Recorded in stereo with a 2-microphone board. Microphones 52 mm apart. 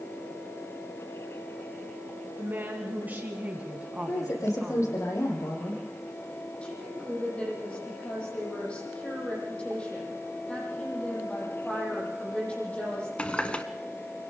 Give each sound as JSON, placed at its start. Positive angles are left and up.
{"t": 2.4, "sound": "a woman speaking", "side_deg": -45, "distance_m": 2.5}
{"t": 4.1, "sound": "a woman speaking", "side_deg": 75, "distance_m": 6.5}
{"t": 6.6, "sound": "a woman speaking", "side_deg": 20, "distance_m": 10.0}
{"t": 13.2, "sound": "a running tap", "side_deg": 20, "distance_m": 1.4}